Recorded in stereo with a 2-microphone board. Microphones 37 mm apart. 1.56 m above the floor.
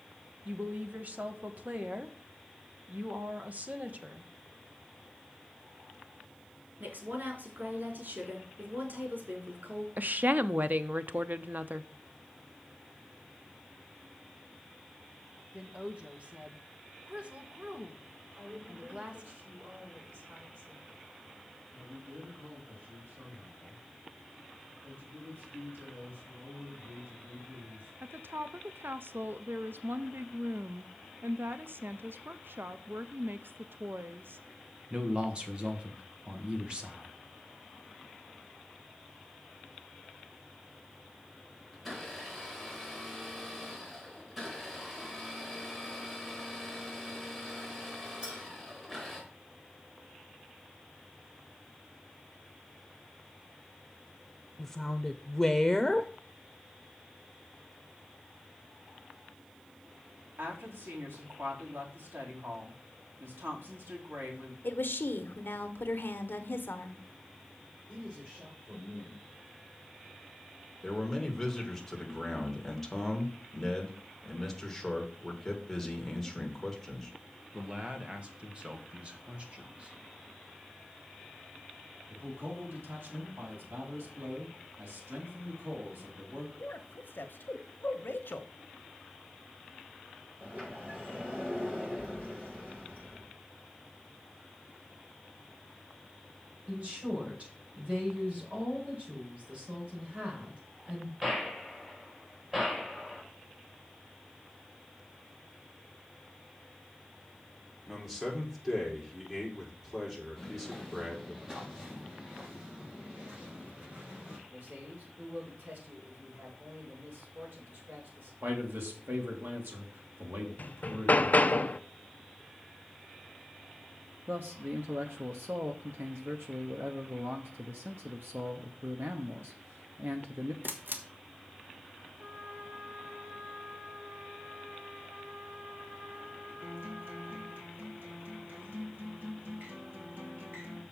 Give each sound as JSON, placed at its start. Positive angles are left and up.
{"t": 0.5, "sound": "a woman speaking", "side_deg": -45, "distance_m": 1.1}
{"t": 6.8, "sound": "a woman speaking", "side_deg": -65, "distance_m": 3.5}
{"t": 10.0, "sound": "a woman speaking", "side_deg": -55, "distance_m": 0.6}
{"t": 15.5, "sound": "a woman speaking", "side_deg": -30, "distance_m": 1.5}
{"t": 18.3, "sound": "a woman speaking", "side_deg": -60, "distance_m": 4.5}
{"t": 21.7, "sound": "a man speaking", "side_deg": -65, "distance_m": 3.5}
{"t": 28.0, "sound": "a woman speaking", "side_deg": -75, "distance_m": 0.6}
{"t": 34.9, "sound": "a man speaking", "side_deg": -25, "distance_m": 1.5}
{"t": 41.7, "sound": "a blender", "side_deg": -5, "distance_m": 4.0}
{"t": 48.2, "sound": "a clink", "side_deg": -25, "distance_m": 5.5}
{"t": 54.6, "sound": "a woman speaking", "side_deg": 5, "distance_m": 0.6}
{"t": 60.4, "sound": "a woman speaking", "side_deg": -80, "distance_m": 3.0}
{"t": 64.6, "sound": "a woman speaking", "side_deg": 75, "distance_m": 1.2}
{"t": 67.9, "sound": "a man speaking", "side_deg": -40, "distance_m": 4.5}
{"t": 70.8, "sound": "a man speaking", "side_deg": 10, "distance_m": 2.0}
{"t": 77.5, "sound": "a man speaking", "side_deg": -30, "distance_m": 1.9}
{"t": 82.1, "sound": "a man speaking", "side_deg": -75, "distance_m": 4.0}
{"t": 86.6, "sound": "a man speaking", "side_deg": 65, "distance_m": 1.2}
{"t": 90.4, "sound": "a sliding door", "side_deg": -40, "distance_m": 5.5}
{"t": 96.7, "sound": "a woman speaking", "side_deg": -35, "distance_m": 5.0}
{"t": 101.2, "sound": "a gunshot", "side_deg": -10, "distance_m": 5.5}
{"t": 107.9, "sound": "a man speaking", "side_deg": -10, "distance_m": 3.5}
{"t": 110.4, "sound": "footsteps", "side_deg": 0, "distance_m": 3.0}
{"t": 114.5, "sound": "a man speaking", "side_deg": -55, "distance_m": 5.0}
{"t": 118.4, "sound": "a man speaking", "side_deg": -80, "distance_m": 2.5}
{"t": 120.6, "sound": "hammering", "side_deg": 45, "distance_m": 0.5}
{"t": 124.3, "sound": "a man speaking", "side_deg": -80, "distance_m": 0.8}
{"t": 130.6, "sound": "a camera shutter", "side_deg": -60, "distance_m": 1.4}
{"t": 132.2, "sound": "a trumpet", "side_deg": -80, "distance_m": 3.5}
{"t": 136.6, "sound": "a guitar", "side_deg": -55, "distance_m": 2.5}